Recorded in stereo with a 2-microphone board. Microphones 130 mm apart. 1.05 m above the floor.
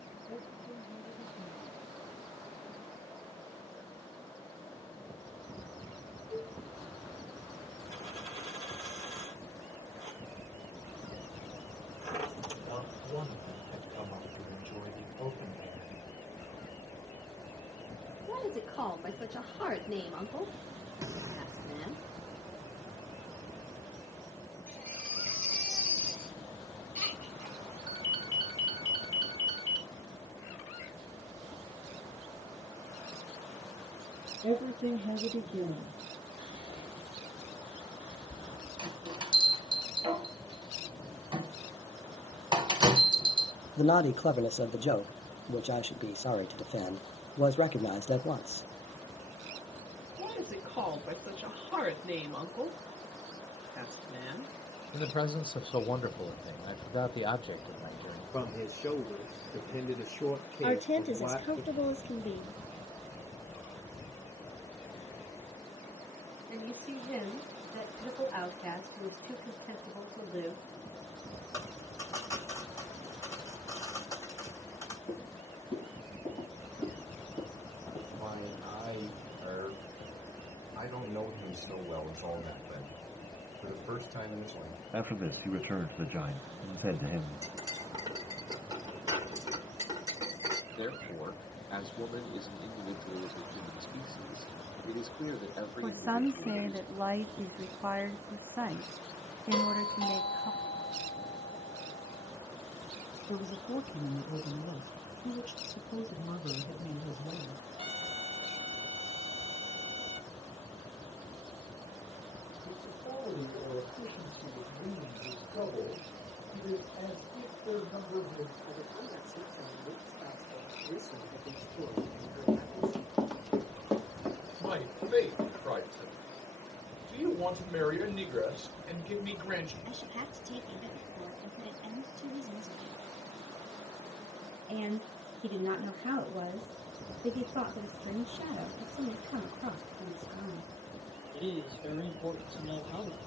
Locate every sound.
0.3 s a woman speaking: 50° left (ahead or behind), 6.5 m
6.3 s a cowbell: 50° left (ahead or behind), 4 m
7.9 s a dropped coin: 25° left (ahead or behind), 6 m
12.6 s a man speaking: 50° left (ahead or behind), 4.5 m
18.3 s a woman speaking: 5° left (ahead or behind), 1.3 m
21.0 s an explosion: 25° right (ahead or behind), 0.6 m
24.7 s a baby crying: 15° left (ahead or behind), 6 m
27.9 s a ringtone: 45° right (ahead or behind), 2.5 m
34.4 s a woman speaking: 60° right (ahead or behind), 2 m
36.4 s whispering: 45° left (ahead or behind), 5.5 m
38.8 s a bell: 35° right (ahead or behind), 1.1 m
43.8 s a man speaking: 50° left (ahead or behind), 0.6 m
50.2 s a woman speaking: 10° right (ahead or behind), 1.8 m
54.9 s a man speaking: 40° left (ahead or behind), 0.5 m
58.3 s a man speaking: 25° left (ahead or behind), 1.1 m
60.6 s a woman speaking: 60° left (ahead or behind), 0.8 m
66.5 s a woman speaking: 15° left (ahead or behind), 6 m
71.5 s a dropped coin: 25° left (ahead or behind), 5.5 m
75.1 s footsteps: 45° left (ahead or behind), 6 m; by 78.1 s 35° left (ahead or behind), 7 m
78.2 s a man speaking: 30° right (ahead or behind), 3 m
84.9 s a man speaking: 15° right (ahead or behind), 0.6 m
87.4 s cutlery clinking: 30° right (ahead or behind), 2.5 m
90.7 s a man speaking: 35° left (ahead or behind), 0.9 m
95.8 s a woman speaking: 15° right (ahead or behind), 0.7 m
99.5 s a doorbell: 40° left (ahead or behind), 6 m
103.3 s a woman speaking: 70° left (ahead or behind), 1.4 m
107.8 s a trumpet: 45° right (ahead or behind), 0.9 m
112.6 s a man speaking: 45° left (ahead or behind), 3.5 m
118.7 s a man speaking: 25° left (ahead or behind), 6.5 m
122.0 s running footsteps: 5° left (ahead or behind), 1.2 m; by 125.6 s 5° right (ahead or behind), 3.5 m
124.6 s a man speaking: centre (ahead or behind), 3.5 m
129.8 s a woman speaking: 55° right (ahead or behind), 1.7 m
134.7 s a woman speaking: 55° right (ahead or behind), 1.4 m
141.3 s a man speaking: 50° left (ahead or behind), 6.5 m